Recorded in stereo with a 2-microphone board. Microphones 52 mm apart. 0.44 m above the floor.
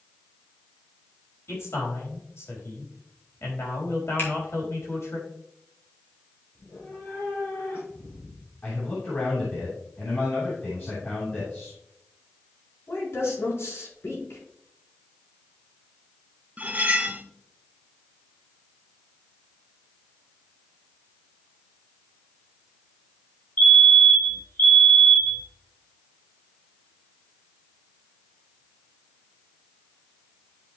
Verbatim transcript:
"It's fine," said he. "And now wilt thou not help me to a trick?" Mm, I have looked around a bit, and among other things I found this. Why dost not speak?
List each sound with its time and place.
1.5 s a man speaking: 65° left (ahead or behind), 3.5 m
4.2 s a finger snap: 50° left (ahead or behind), 3 m
6.5 s a cat meowing: 55° left (ahead or behind), 3.5 m
8.6 s a man speaking: 35° left (ahead or behind), 3 m
12.9 s a woman speaking: 60° left (ahead or behind), 3.5 m
16.6 s cutlery clinking: 30° right (ahead or behind), 0.7 m
23.6 s a fire alarm: 35° left (ahead or behind), 3.5 m